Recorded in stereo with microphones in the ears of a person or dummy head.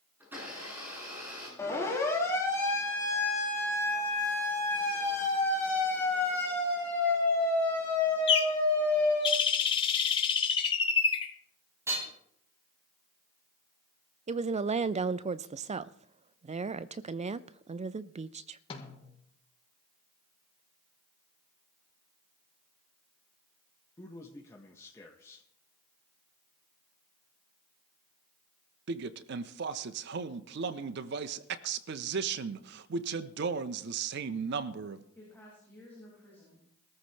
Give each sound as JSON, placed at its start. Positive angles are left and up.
{"t": 0.2, "sound": "a blender", "side_deg": -5, "distance_m": 9.0}
{"t": 1.6, "sound": "a siren", "side_deg": 20, "distance_m": 4.0}
{"t": 8.3, "sound": "a bird", "side_deg": 30, "distance_m": 2.5}
{"t": 11.9, "sound": "hammering", "side_deg": -10, "distance_m": 10.0}
{"t": 14.3, "sound": "a woman speaking", "side_deg": -30, "distance_m": 0.6}
{"t": 18.7, "sound": "a snare drum", "side_deg": 30, "distance_m": 4.0}
{"t": 24.0, "sound": "a man speaking", "side_deg": 15, "distance_m": 1.5}
{"t": 28.9, "sound": "a man speaking", "side_deg": -65, "distance_m": 1.0}
{"t": 35.1, "sound": "a woman speaking", "side_deg": 15, "distance_m": 6.5}